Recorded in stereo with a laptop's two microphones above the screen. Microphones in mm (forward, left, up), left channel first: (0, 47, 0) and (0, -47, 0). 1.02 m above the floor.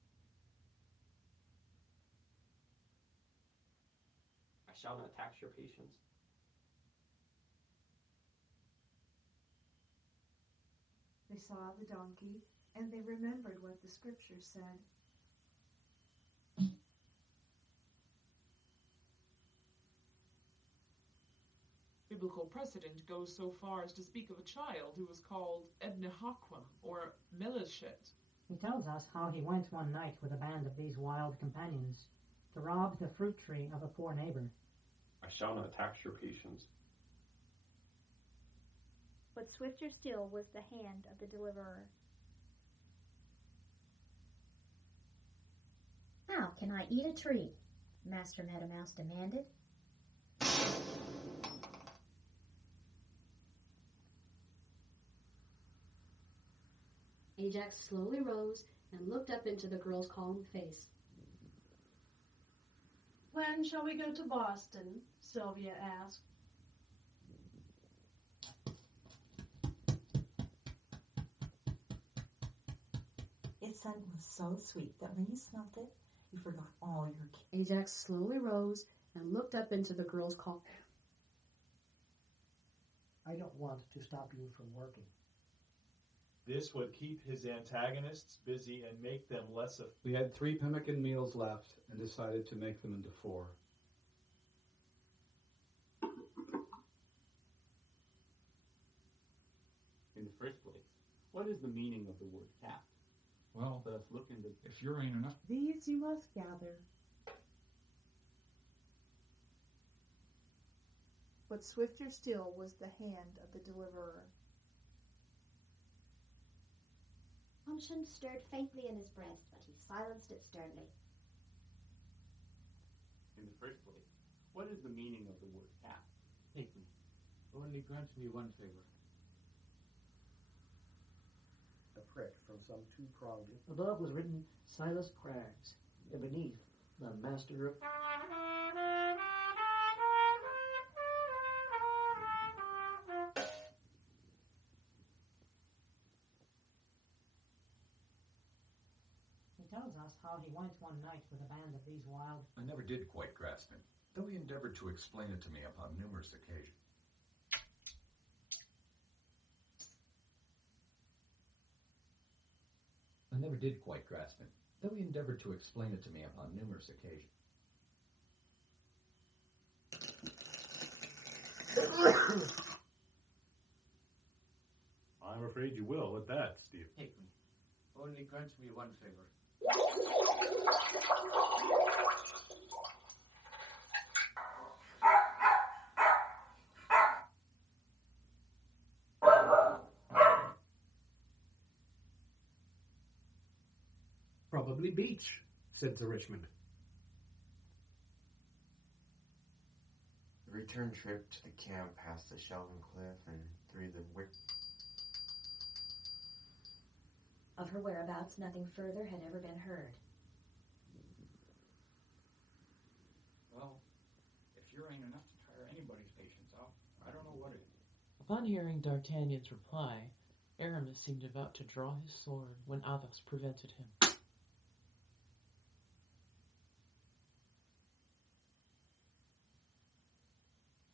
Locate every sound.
4.7 s a man speaking: 15° right (ahead or behind), 1.2 m
11.3 s a woman speaking: 35° right (ahead or behind), 1.3 m
16.6 s a snare drum: 65° right (ahead or behind), 0.7 m
22.1 s a woman speaking: 5° right (ahead or behind), 1.4 m
28.5 s a man speaking: 65° right (ahead or behind), 0.9 m
35.2 s a man speaking: 65° right (ahead or behind), 1.7 m
39.4 s a woman speaking: 15° left (ahead or behind), 0.5 m
46.3 s a woman speaking: 30° left (ahead or behind), 0.9 m
50.4 s a gunshot: 5° left (ahead or behind), 0.8 m
57.4 s a woman speaking: 20° right (ahead or behind), 1.6 m
63.3 s a woman speaking: 40° right (ahead or behind), 1.6 m
68.4 s tape being pulled: 60° right (ahead or behind), 0.6 m
73.6 s a woman speaking: 80° right, 1.6 m
77.5 s a woman speaking: 35° right (ahead or behind), 0.6 m
80.6 s whispering: 40° right (ahead or behind), 1.5 m
83.2 s a man speaking: 40° left (ahead or behind), 1.0 m
86.5 s a man speaking: 40° right (ahead or behind), 1.4 m
90.0 s a man speaking: 55° right (ahead or behind), 1.6 m
96.0 s a rattle: 25° left (ahead or behind), 0.5 m
100.2 s a man speaking: 60° right (ahead or behind), 1.5 m
103.5 s a man speaking: 60° right (ahead or behind), 0.9 m
105.4 s a woman speaking: 35° right (ahead or behind), 0.8 m
107.3 s tapping: 50° right (ahead or behind), 1.3 m
111.5 s a woman speaking: 40° right (ahead or behind), 0.8 m
117.7 s a woman speaking: 15° right (ahead or behind), 1.5 m
123.4 s a man speaking: 75° right (ahead or behind), 1.7 m
126.5 s a man speaking: 70° right (ahead or behind), 1.0 m
131.9 s a man speaking: 30° right (ahead or behind), 1.0 m
133.7 s a man speaking: 50° left (ahead or behind), 0.9 m
137.8 s a trumpet: 85° right, 1.2 m
143.4 s a snare drum: 10° right (ahead or behind), 1.0 m
149.6 s a man speaking: 75° right (ahead or behind), 1.0 m
152.6 s a man speaking: 65° right (ahead or behind), 1.8 m
157.5 s a splash: 15° right (ahead or behind), 0.5 m
159.8 s a dropped coin: 45° right (ahead or behind), 1.2 m
163.3 s a man speaking: 55° right (ahead or behind), 0.6 m
169.9 s tearing paper: 30° left (ahead or behind), 0.8 m
171.8 s a sneeze: 35° right (ahead or behind), 0.5 m
175.2 s a man speaking: 25° right (ahead or behind), 1.0 m
177.0 s a man speaking: 80° right, 1.8 m
179.6 s dripping: 65° right (ahead or behind), 1.7 m
184.4 s a dog barking: 5° left (ahead or behind), 0.8 m
189.2 s a shout: 15° right (ahead or behind), 0.7 m
194.5 s a man speaking: 25° left (ahead or behind), 0.7 m
200.5 s a man speaking: 40° right (ahead or behind), 1.6 m
204.3 s a bell: 40° right (ahead or behind), 0.8 m
207.6 s a woman speaking: 25° right (ahead or behind), 1.4 m
213.5 s a man speaking: 75° right (ahead or behind), 1.7 m
218.2 s a woman speaking: 80° left, 0.6 m
224.0 s breaking glass: 60° right (ahead or behind), 1.6 m